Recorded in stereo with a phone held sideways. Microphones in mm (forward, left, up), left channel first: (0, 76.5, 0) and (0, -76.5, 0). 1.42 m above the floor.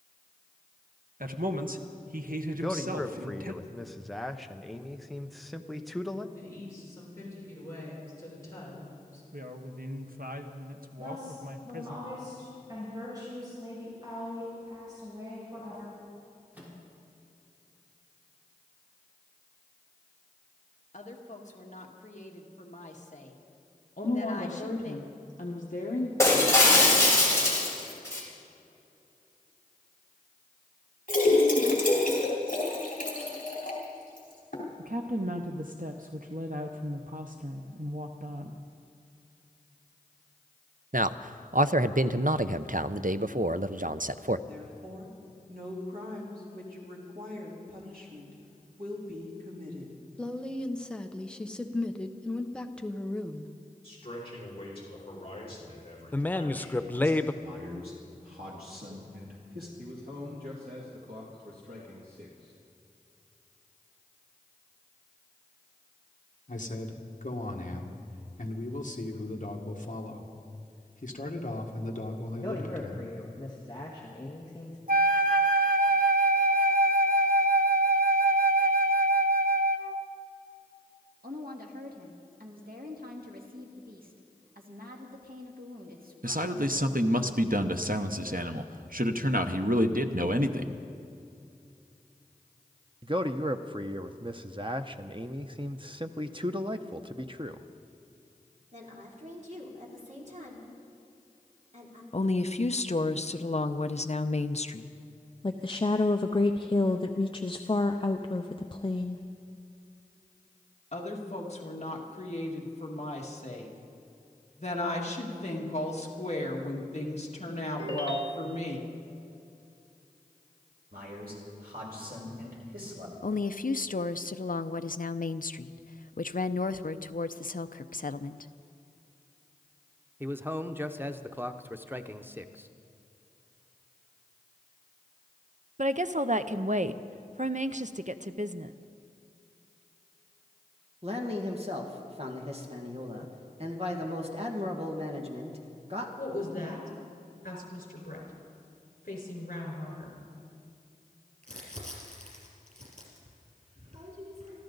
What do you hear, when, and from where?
1.2 s a man speaking: 70° right (ahead or behind), 1.0 m
2.5 s a man speaking: centre (ahead or behind), 0.8 m
6.3 s a woman speaking: 20° left (ahead or behind), 6.5 m
9.3 s a woman speaking: 75° right (ahead or behind), 1.1 m
11.0 s a woman speaking: 25° right (ahead or behind), 6 m
16.5 s a microwave: 10° right (ahead or behind), 3.5 m
20.9 s a woman speaking: 50° left (ahead or behind), 1.7 m
24.0 s a woman speaking: 60° left (ahead or behind), 1.3 m
26.2 s breaking glass: 20° left (ahead or behind), 3.5 m
31.1 s a splash: 60° left (ahead or behind), 3.5 m
34.8 s a woman speaking: 65° right (ahead or behind), 0.7 m
40.9 s a man speaking: 60° right (ahead or behind), 0.5 m
44.5 s a woman speaking: 70° right (ahead or behind), 3.5 m
50.2 s a woman speaking: 5° left (ahead or behind), 0.9 m
53.8 s a man speaking: 40° left (ahead or behind), 5.5 m
56.1 s a man speaking: 10° left (ahead or behind), 0.6 m
57.4 s a man speaking: 85° right, 2.5 m
59.8 s a man speaking: 80° right, 2 m
66.5 s a man speaking: 55° left (ahead or behind), 1.6 m
72.3 s a man speaking: 25° left (ahead or behind), 1.5 m
74.9 s a flute: 70° right (ahead or behind), 0.8 m
81.2 s a woman speaking: 75° right (ahead or behind), 2 m
86.2 s a man speaking: 70° right (ahead or behind), 0.7 m
93.0 s a man speaking: 35° right (ahead or behind), 0.6 m
98.7 s a woman speaking: 50° right (ahead or behind), 3 m
102.1 s a woman speaking: 45° left (ahead or behind), 0.6 m
105.4 s a woman speaking: 35° left (ahead or behind), 0.6 m
110.9 s a woman speaking: 45° left (ahead or behind), 2.0 m
117.8 s a ringtone: 30° right (ahead or behind), 0.8 m
120.9 s a man speaking: 85° right, 5 m
123.2 s a woman speaking: 65° left (ahead or behind), 0.5 m
130.2 s a man speaking: 15° right (ahead or behind), 0.6 m
135.8 s a woman speaking: 55° right (ahead or behind), 0.5 m
141.0 s a man speaking: 40° right (ahead or behind), 1.8 m
146.2 s a woman speaking: 65° left (ahead or behind), 4.5 m
151.4 s crumpling: 50° right (ahead or behind), 5 m